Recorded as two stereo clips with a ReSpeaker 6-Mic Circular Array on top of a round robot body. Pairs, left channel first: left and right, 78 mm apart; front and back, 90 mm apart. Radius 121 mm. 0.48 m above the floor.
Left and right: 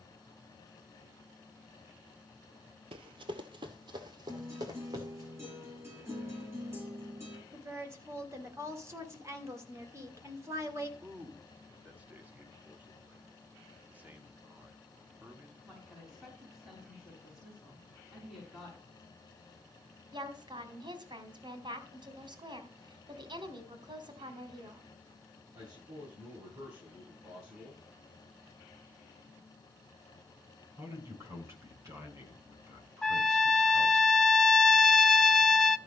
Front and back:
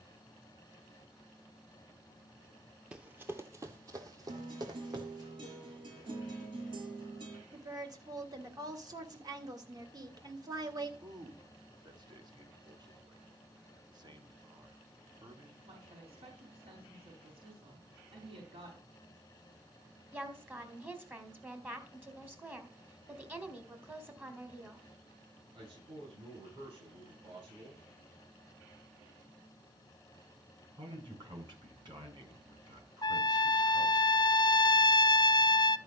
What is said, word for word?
The birds hold them at all sorts of angles in their beak and fly away. Ooh, that's tasty. Same thought. Irving? And he had got it. Young Scott and his friends ran back into their square, but the enemy were close upon their heel. I suppose no rehearsal will be possible. How did you come to be dining with that prince whose house?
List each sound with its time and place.
2.9 s running footsteps: 100° right, 0.8 m; by 5.3 s 135° right, 2.5 m
4.3 s a guitar: 150° right, 5.5 m
7.5 s a woman speaking: 140° right, 3 m
11.0 s a man speaking: 155° right, 2.5 m
15.7 s a woman speaking: 170° right, 5 m
20.1 s a woman speaking: 110° right, 2.0 m
25.5 s a man speaking: 145° right, 7 m
30.8 s a man speaking: 145° right, 6.5 m
33.0 s a trumpet: 5° left, 0.9 m